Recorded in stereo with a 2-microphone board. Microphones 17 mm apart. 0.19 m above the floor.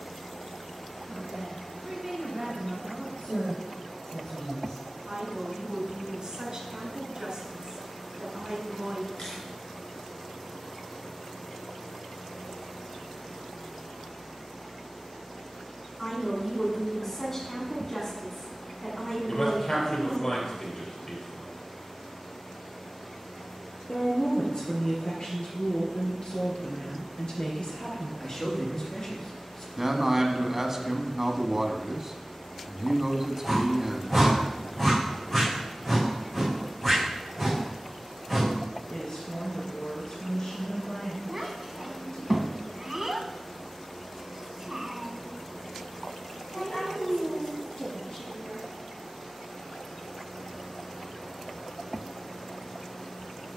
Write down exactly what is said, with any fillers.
Sir, I know you will do me such ample justice that I am going to. I know you will do me such ample justice that I am going to. You must capture the flying stages, people. There are moments when the affections rule and absorb the man, and to make us happy, I showed him his treasures. Then I am to ask him how the water is. He knows it's me, and it is formed of words from the human brain.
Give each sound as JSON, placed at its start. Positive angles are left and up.
{"t": 1.1, "sound": "a woman speaking", "side_deg": -20, "distance_m": 2.0}
{"t": 3.2, "sound": "a woman speaking", "side_deg": 40, "distance_m": 4.0}
{"t": 5.1, "sound": "a woman speaking", "side_deg": -50, "distance_m": 2.5}
{"t": 9.2, "sound": "a camera shutter", "side_deg": 55, "distance_m": 3.0}
{"t": 16.0, "sound": "a woman speaking", "side_deg": 20, "distance_m": 1.9}
{"t": 19.3, "sound": "a man speaking", "side_deg": 40, "distance_m": 4.0}
{"t": 23.9, "sound": "a woman speaking", "side_deg": 70, "distance_m": 3.5}
{"t": 28.2, "sound": "a man speaking", "side_deg": 50, "distance_m": 2.5}
{"t": 29.8, "sound": "a man speaking", "side_deg": -20, "distance_m": 1.1}
{"t": 33.4, "sound": "a whoosh", "side_deg": 15, "distance_m": 4.5}
{"t": 38.9, "sound": "a woman speaking", "side_deg": 55, "distance_m": 2.5}
{"t": 41.3, "sound": "a child speaking", "side_deg": -20, "distance_m": 1.0}
{"t": 46.5, "sound": "a woman speaking", "side_deg": 60, "distance_m": 3.0}